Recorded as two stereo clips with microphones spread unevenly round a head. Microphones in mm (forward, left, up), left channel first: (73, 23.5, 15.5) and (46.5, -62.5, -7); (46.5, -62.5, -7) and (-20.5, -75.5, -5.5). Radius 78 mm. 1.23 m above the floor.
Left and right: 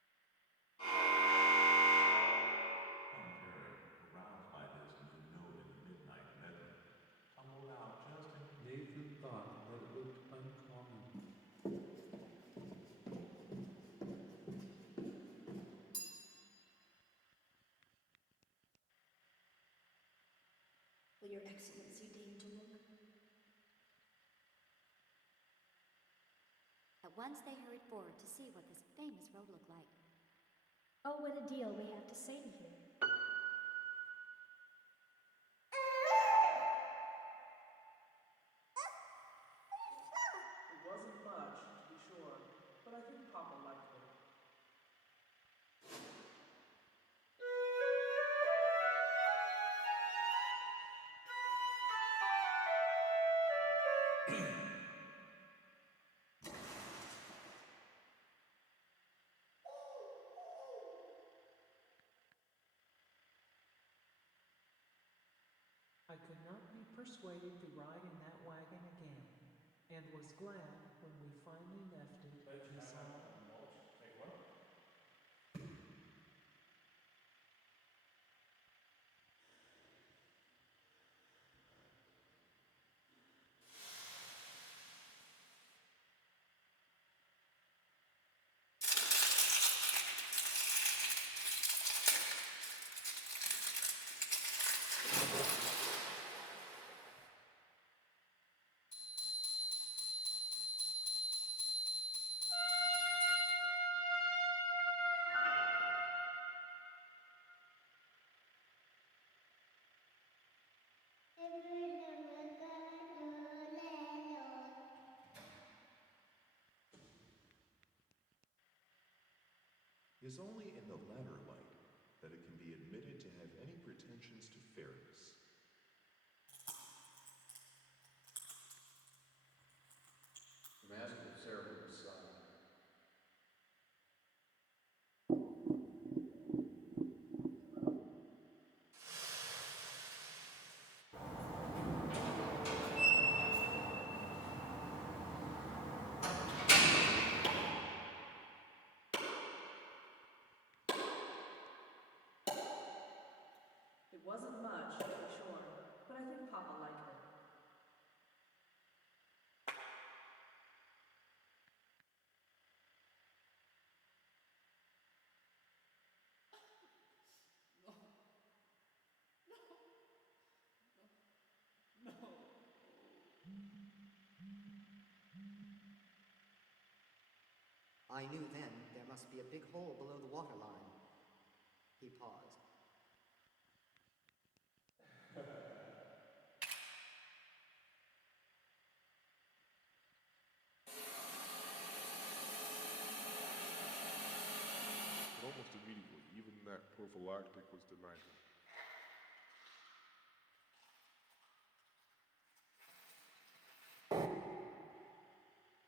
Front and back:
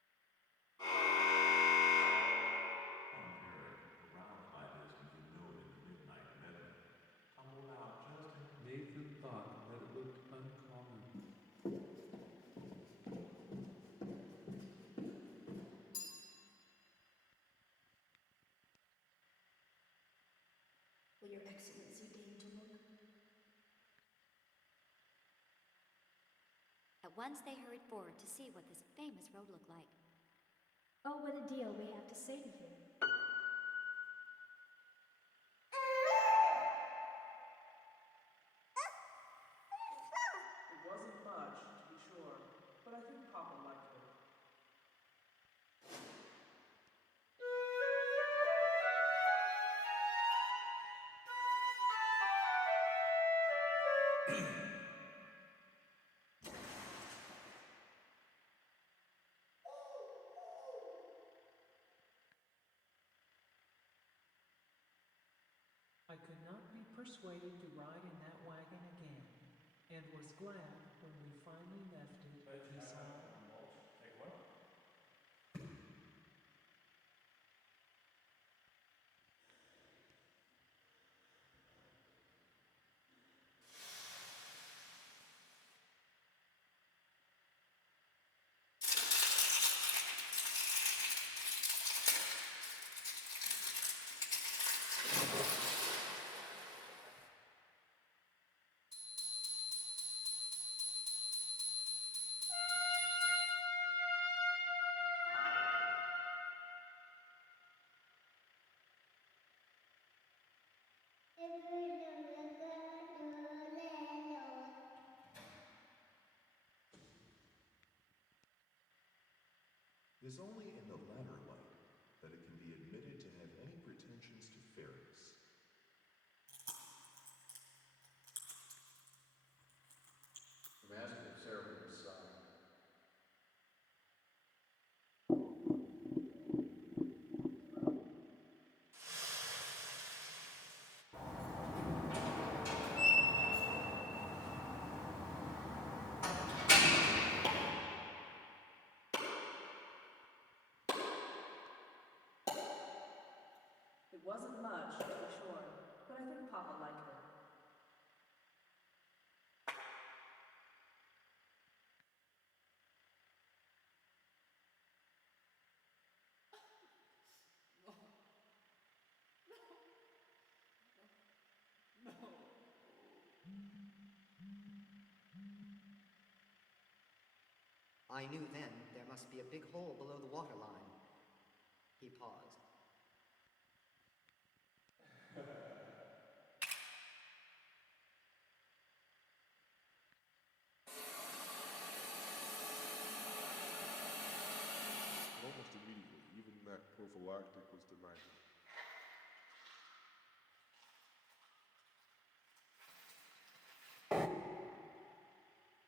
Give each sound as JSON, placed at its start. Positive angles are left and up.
{"t": 0.8, "sound": "a car horn", "azimuth_deg": 85, "distance_m": 3.5}
{"t": 3.1, "sound": "a man speaking", "azimuth_deg": 40, "distance_m": 5.5}
{"t": 8.6, "sound": "a man speaking", "azimuth_deg": 140, "distance_m": 1.7}
{"t": 11.1, "sound": "running footsteps", "azimuth_deg": 30, "distance_m": 1.9}
{"t": 15.9, "sound": "a bell", "azimuth_deg": 35, "distance_m": 2.5}
{"t": 21.2, "sound": "a woman speaking", "azimuth_deg": 50, "distance_m": 3.0}
{"t": 27.0, "sound": "a woman speaking", "azimuth_deg": -80, "distance_m": 0.6}
{"t": 31.0, "sound": "a woman speaking", "azimuth_deg": 20, "distance_m": 1.1}
{"t": 33.0, "sound": "a piano", "azimuth_deg": -15, "distance_m": 0.9}
{"t": 35.7, "sound": "a baby crying", "azimuth_deg": 30, "distance_m": 3.0}
{"t": 38.8, "sound": "a child speaking", "azimuth_deg": -70, "distance_m": 1.0}
{"t": 40.7, "sound": "a woman speaking", "azimuth_deg": 130, "distance_m": 2.0}
{"t": 45.8, "sound": "a whoosh", "azimuth_deg": 75, "distance_m": 3.0}
{"t": 47.4, "sound": "a flute", "azimuth_deg": 150, "distance_m": 2.5}
{"t": 54.3, "sound": "throat clearing", "azimuth_deg": 145, "distance_m": 1.2}
{"t": 56.4, "sound": "an explosion", "azimuth_deg": 30, "distance_m": 4.5}
{"t": 59.6, "sound": "a bird", "azimuth_deg": 95, "distance_m": 5.5}
{"t": 66.1, "sound": "a woman speaking", "azimuth_deg": 145, "distance_m": 1.2}
{"t": 72.5, "sound": "hammering", "azimuth_deg": 120, "distance_m": 5.0}
{"t": 79.4, "sound": "whispering", "azimuth_deg": 25, "distance_m": 3.5}
{"t": 83.6, "sound": "a splash", "azimuth_deg": 95, "distance_m": 1.7}
{"t": 88.8, "sound": "chopping", "azimuth_deg": 25, "distance_m": 1.7}
{"t": 95.0, "sound": "a splash", "azimuth_deg": 150, "distance_m": 0.8}
{"t": 98.9, "sound": "a bicycle bell", "azimuth_deg": 100, "distance_m": 5.0}
{"t": 102.5, "sound": "a trumpet", "azimuth_deg": 65, "distance_m": 4.5}
{"t": 105.3, "sound": "a piano", "azimuth_deg": 90, "distance_m": 4.0}
{"t": 111.4, "sound": "singing", "azimuth_deg": 50, "distance_m": 3.0}
{"t": 115.0, "sound": "a microwave", "azimuth_deg": 120, "distance_m": 4.5}
{"t": 116.9, "sound": "a pop", "azimuth_deg": 115, "distance_m": 4.0}
{"t": 120.2, "sound": "a man speaking", "azimuth_deg": -10, "distance_m": 1.3}
{"t": 126.5, "sound": "chewing", "azimuth_deg": 145, "distance_m": 1.8}
{"t": 130.8, "sound": "a man speaking", "azimuth_deg": 65, "distance_m": 5.5}
{"t": 135.3, "sound": "tapping", "azimuth_deg": -65, "distance_m": 0.5}
{"t": 138.9, "sound": "a splash", "azimuth_deg": -135, "distance_m": 0.7}
{"t": 141.1, "sound": "a door slam", "azimuth_deg": 85, "distance_m": 2.5}
{"t": 147.4, "sound": "chopping", "azimuth_deg": 70, "distance_m": 3.5}
{"t": 154.1, "sound": "a woman speaking", "azimuth_deg": 95, "distance_m": 2.0}
{"t": 159.7, "sound": "a clap", "azimuth_deg": 105, "distance_m": 1.0}
{"t": 166.5, "sound": "crying", "azimuth_deg": 120, "distance_m": 1.1}
{"t": 173.4, "sound": "a phone buzzing", "azimuth_deg": 135, "distance_m": 4.5}
{"t": 178.1, "sound": "a man speaking", "azimuth_deg": -65, "distance_m": 1.0}
{"t": 185.0, "sound": "laughter", "azimuth_deg": 135, "distance_m": 2.0}
{"t": 186.6, "sound": "a camera shutter", "azimuth_deg": 155, "distance_m": 1.1}
{"t": 190.9, "sound": "a hiss", "azimuth_deg": 100, "distance_m": 1.4}
{"t": 195.4, "sound": "a man speaking", "azimuth_deg": -10, "distance_m": 0.6}
{"t": 198.1, "sound": "a dropped coin", "azimuth_deg": 120, "distance_m": 2.0}
{"t": 204.1, "sound": "breathing", "azimuth_deg": -90, "distance_m": 0.8}